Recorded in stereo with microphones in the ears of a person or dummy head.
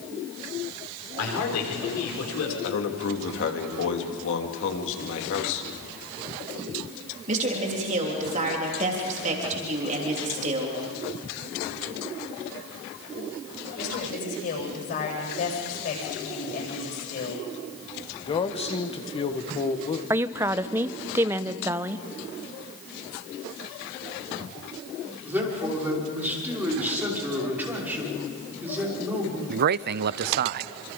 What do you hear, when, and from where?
1.2 s a man speaking: 90° left, 6.5 m; by 2.5 s 85° left, 6 m
2.6 s a man speaking: 70° left (ahead or behind), 3 m
7.3 s a woman speaking: 40° right (ahead or behind), 3.5 m
13.8 s a woman speaking: 50° left (ahead or behind), 9 m
18.1 s a man speaking: 30° left (ahead or behind), 1.5 m
20.1 s a woman speaking: 10° right (ahead or behind), 0.9 m
25.2 s a man speaking: 10° right (ahead or behind), 5.5 m
29.5 s a man speaking: 50° right (ahead or behind), 0.6 m